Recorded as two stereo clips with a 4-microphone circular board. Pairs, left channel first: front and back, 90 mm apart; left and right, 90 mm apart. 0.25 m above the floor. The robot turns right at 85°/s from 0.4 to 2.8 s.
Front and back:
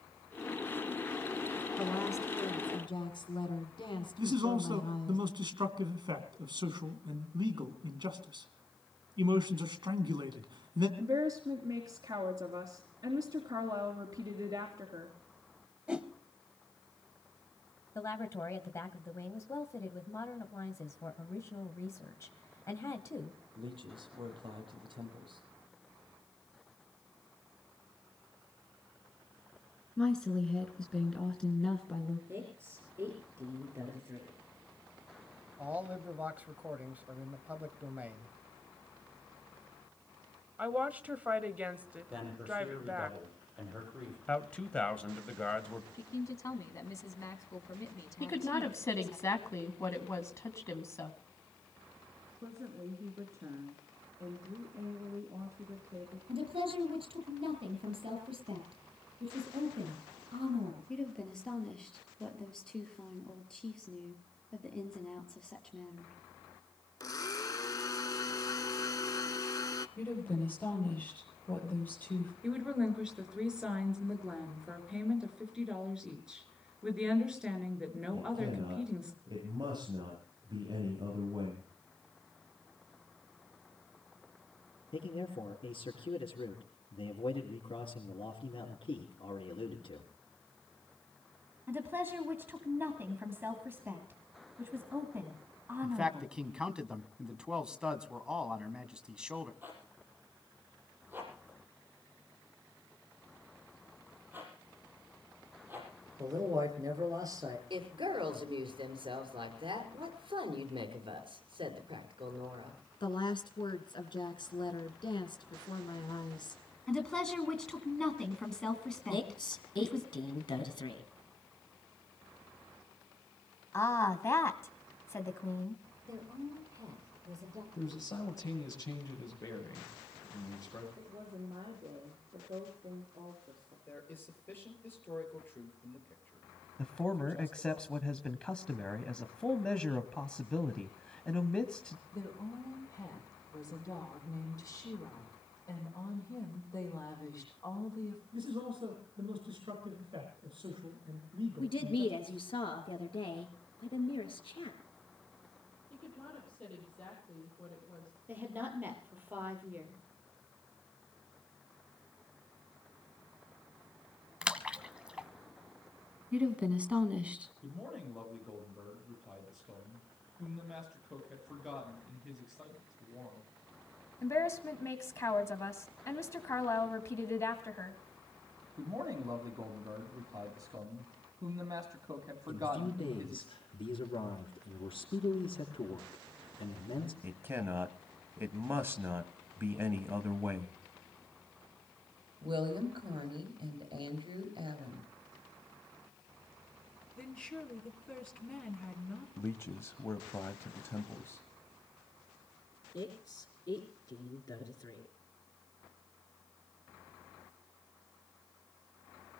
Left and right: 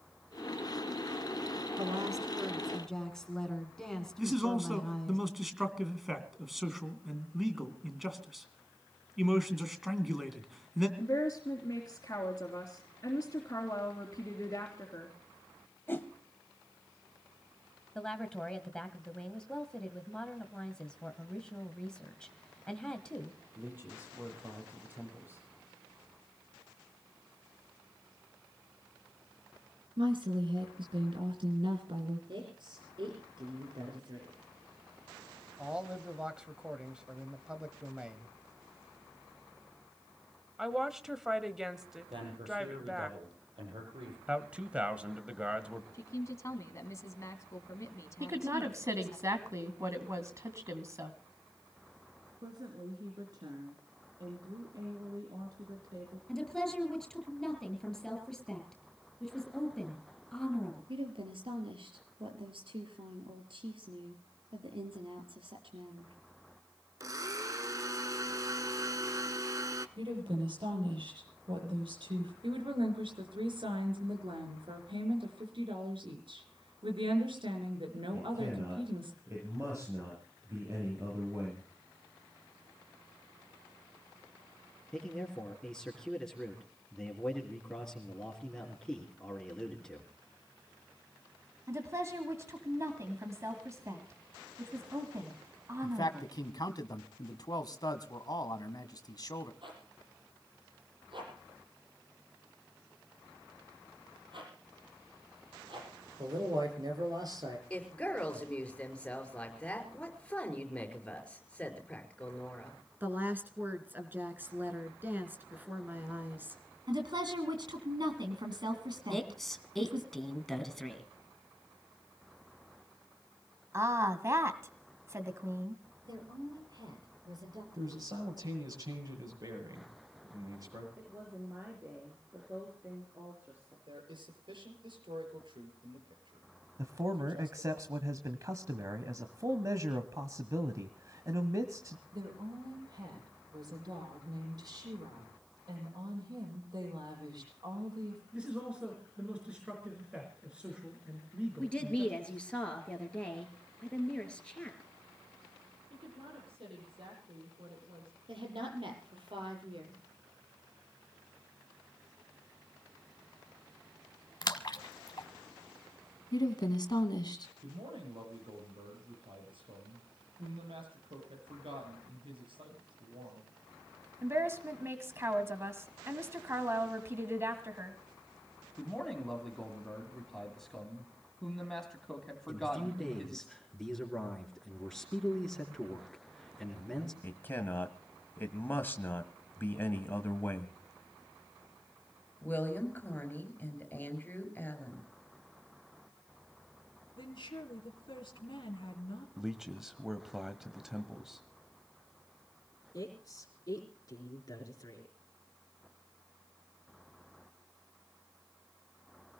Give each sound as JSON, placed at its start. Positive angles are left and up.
{"t": 1.8, "sound": "a woman speaking", "azimuth_deg": -80, "distance_m": 3.0}
{"t": 4.2, "sound": "a man speaking", "azimuth_deg": -175, "distance_m": 2.5}
{"t": 11.0, "sound": "a woman speaking", "azimuth_deg": 145, "distance_m": 3.5}
{"t": 15.9, "sound": "a whoosh", "azimuth_deg": 120, "distance_m": 1.2}
{"t": 17.9, "sound": "a woman speaking", "azimuth_deg": 15, "distance_m": 1.3}
{"t": 23.6, "sound": "a man speaking", "azimuth_deg": -155, "distance_m": 8.0}
{"t": 30.0, "sound": "a woman speaking", "azimuth_deg": -80, "distance_m": 2.5}
{"t": 32.3, "sound": "a woman speaking", "azimuth_deg": -115, "distance_m": 5.5}
{"t": 35.6, "sound": "a man speaking", "azimuth_deg": -150, "distance_m": 1.0}
{"t": 40.6, "sound": "a woman speaking", "azimuth_deg": -165, "distance_m": 0.9}
{"t": 42.1, "sound": "a man speaking", "azimuth_deg": -100, "distance_m": 8.0}
{"t": 44.3, "sound": "a man speaking", "azimuth_deg": -45, "distance_m": 1.2}
{"t": 45.9, "sound": "a woman speaking", "azimuth_deg": 45, "distance_m": 2.5}
{"t": 48.2, "sound": "a woman speaking", "azimuth_deg": -45, "distance_m": 2.0}
{"t": 52.4, "sound": "a woman speaking", "azimuth_deg": -125, "distance_m": 3.0}
{"t": 56.3, "sound": "a woman speaking", "azimuth_deg": 175, "distance_m": 9.5}
{"t": 60.9, "sound": "a woman speaking", "azimuth_deg": -80, "distance_m": 4.5}
{"t": 67.0, "sound": "a blender", "azimuth_deg": -45, "distance_m": 0.8}
{"t": 70.0, "sound": "a woman speaking", "azimuth_deg": -70, "distance_m": 7.0}
{"t": 72.4, "sound": "a woman speaking", "azimuth_deg": -100, "distance_m": 4.5}
{"t": 78.1, "sound": "a man speaking", "azimuth_deg": -145, "distance_m": 7.0}
{"t": 84.9, "sound": "a man speaking", "azimuth_deg": 5, "distance_m": 4.0}
{"t": 91.7, "sound": "a woman speaking", "azimuth_deg": -125, "distance_m": 2.0}
{"t": 95.8, "sound": "a man speaking", "azimuth_deg": 105, "distance_m": 1.5}
{"t": 99.6, "sound": "a zipper", "azimuth_deg": -110, "distance_m": 7.0}
{"t": 106.2, "sound": "a man speaking", "azimuth_deg": -135, "distance_m": 5.0}
{"t": 107.7, "sound": "a woman speaking", "azimuth_deg": 165, "distance_m": 5.0}
{"t": 113.0, "sound": "a woman speaking", "azimuth_deg": -25, "distance_m": 2.5}
{"t": 116.9, "sound": "a woman speaking", "azimuth_deg": -80, "distance_m": 2.5}
{"t": 119.1, "sound": "a woman speaking", "azimuth_deg": 5, "distance_m": 2.0}
{"t": 123.7, "sound": "a woman speaking", "azimuth_deg": -45, "distance_m": 1.5}
{"t": 126.0, "sound": "a woman speaking", "azimuth_deg": -130, "distance_m": 6.5}
{"t": 127.7, "sound": "a man speaking", "azimuth_deg": -50, "distance_m": 7.0}
{"t": 131.0, "sound": "a woman speaking", "azimuth_deg": -155, "distance_m": 4.5}
{"t": 133.9, "sound": "a man speaking", "azimuth_deg": -65, "distance_m": 6.0}
{"t": 136.8, "sound": "a man speaking", "azimuth_deg": -75, "distance_m": 1.2}
{"t": 142.1, "sound": "a woman speaking", "azimuth_deg": -50, "distance_m": 8.0}
{"t": 148.3, "sound": "a man speaking", "azimuth_deg": -165, "distance_m": 4.5}
{"t": 151.6, "sound": "a woman speaking", "azimuth_deg": 15, "distance_m": 4.0}
{"t": 155.9, "sound": "a woman speaking", "azimuth_deg": -75, "distance_m": 7.5}
{"t": 158.3, "sound": "a woman speaking", "azimuth_deg": -110, "distance_m": 6.0}
{"t": 164.4, "sound": "a splash", "azimuth_deg": 105, "distance_m": 1.1}
{"t": 166.3, "sound": "a woman speaking", "azimuth_deg": 110, "distance_m": 2.5}
{"t": 167.6, "sound": "a man speaking", "azimuth_deg": -95, "distance_m": 7.0}
{"t": 174.2, "sound": "a woman speaking", "azimuth_deg": -40, "distance_m": 1.8}
{"t": 178.8, "sound": "a man speaking", "azimuth_deg": 175, "distance_m": 2.0}
{"t": 182.5, "sound": "a man speaking", "azimuth_deg": 5, "distance_m": 4.0}
{"t": 187.2, "sound": "a man speaking", "azimuth_deg": 140, "distance_m": 1.6}
{"t": 192.4, "sound": "a woman speaking", "azimuth_deg": 160, "distance_m": 5.0}
{"t": 197.2, "sound": "a woman speaking", "azimuth_deg": 75, "distance_m": 2.0}
{"t": 199.4, "sound": "a man speaking", "azimuth_deg": -10, "distance_m": 1.0}
{"t": 202.9, "sound": "a woman speaking", "azimuth_deg": 45, "distance_m": 4.0}